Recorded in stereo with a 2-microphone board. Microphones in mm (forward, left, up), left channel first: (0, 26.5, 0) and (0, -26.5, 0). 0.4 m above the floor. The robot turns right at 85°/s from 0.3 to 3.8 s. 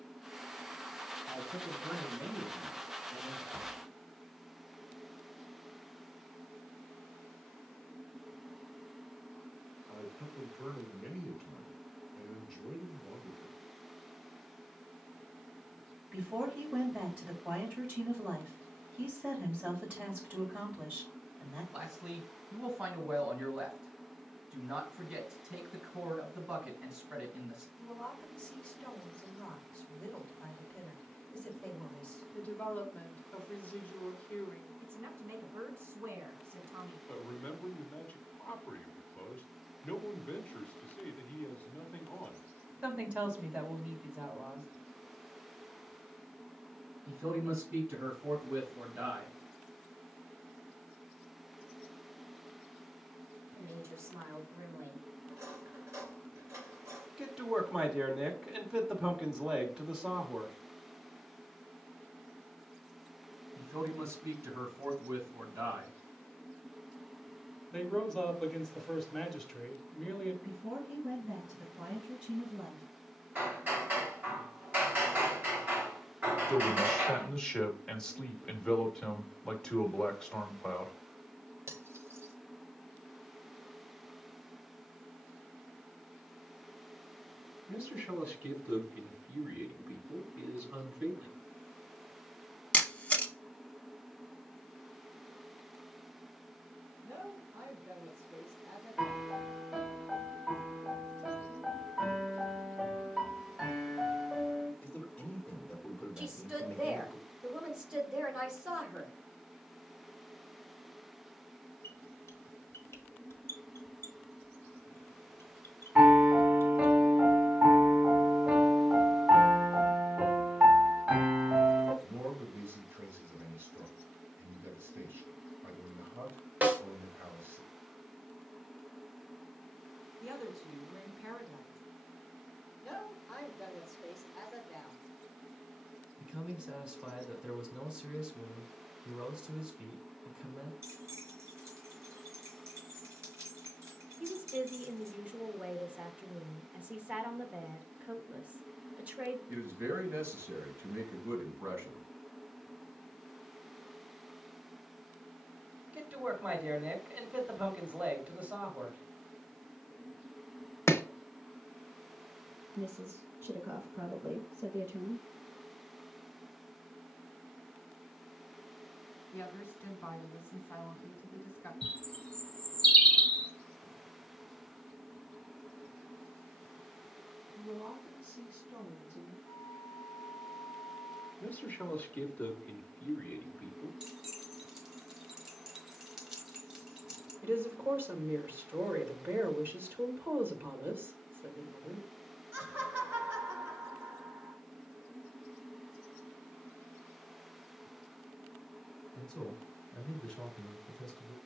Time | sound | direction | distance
1.3 | a man speaking | 130° left | 1.7 m
3.5 | a gunshot | 55° right (ahead or behind) | 2.5 m
9.9 | a man speaking | centre (ahead or behind) | 1.1 m
16.1 | a woman speaking | 30° right (ahead or behind) | 1.8 m
21.7 | a man speaking | 20° right (ahead or behind) | 2 m
27.8 | a woman speaking | 20° left (ahead or behind) | 1.5 m
32.3 | a woman speaking | 30° left (ahead or behind) | 1.0 m
34.8 | a woman speaking | 50° right (ahead or behind) | 1.9 m
37.1 | a man speaking | 25° left (ahead or behind) | 1.0 m
42.8 | a woman speaking | 25° right (ahead or behind) | 1.7 m
47.1 | a man speaking | 40° right (ahead or behind) | 3 m
53.5 | a woman speaking | 50° right (ahead or behind) | 2 m
55.3 | cutlery clinking | 55° right (ahead or behind) | 2.5 m
57.2 | a man speaking | 5° right (ahead or behind) | 0.9 m
63.6 | a man speaking | 55° right (ahead or behind) | 2.5 m
67.7 | a man speaking | 5° left (ahead or behind) | 1.1 m
70.4 | a woman speaking | 25° right (ahead or behind) | 3 m
73.3 | hammering | 30° right (ahead or behind) | 2.0 m
76.5 | a man speaking | 10° left (ahead or behind) | 1.0 m
81.7 | cutlery clinking | 60° right (ahead or behind) | 0.9 m
87.7 | a man speaking | 30° right (ahead or behind) | 2.5 m
92.7 | a camera shutter | 25° left (ahead or behind) | 0.7 m
97.0 | a woman speaking | 55° right (ahead or behind) | 3 m
99.0 | a piano | 5° right (ahead or behind) | 0.9 m
104.8 | a man speaking | 15° left (ahead or behind) | 1.5 m
106.2 | a woman speaking | 15° right (ahead or behind) | 1.7 m
111.8 | a squeak | 55° left (ahead or behind) | 1.0 m
116.0 | a piano | 25° right (ahead or behind) | 0.7 m
122.0 | a man speaking | 40° right (ahead or behind) | 1.2 m
126.6 | a snare drum | 30° right (ahead or behind) | 1.1 m
130.2 | a woman speaking | 5° left (ahead or behind) | 1.9 m
132.8 | a woman speaking | 5° left (ahead or behind) | 1.2 m
136.2 | a man speaking | 15° right (ahead or behind) | 1.3 m
140.8 | keys jangling | 60° right (ahead or behind) | 3 m
144.2 | a woman speaking | 25° right (ahead or behind) | 0.8 m
149.5 | a man speaking | 50° right (ahead or behind) | 2 m
155.9 | a man speaking | 25° right (ahead or behind) | 1.2 m
160.9 | chopping | 60° left (ahead or behind) | 0.7 m
162.7 | a woman speaking | 45° right (ahead or behind) | 3.5 m
169.3 | a woman speaking | 35° left (ahead or behind) | 1.4 m
171.8 | a bird | 15° left (ahead or behind) | 0.8 m
177.6 | a woman speaking | 25° right (ahead or behind) | 2.5 m
179.4 | a flute | 65° right (ahead or behind) | 2.5 m
181.4 | a man speaking | 30° left (ahead or behind) | 1.0 m
184.0 | keys jangling | 10° right (ahead or behind) | 1.2 m
187.4 | a woman speaking | 40° right (ahead or behind) | 1.3 m
192.5 | laughter | 40° right (ahead or behind) | 3 m
199.1 | a man speaking | 15° left (ahead or behind) | 1.2 m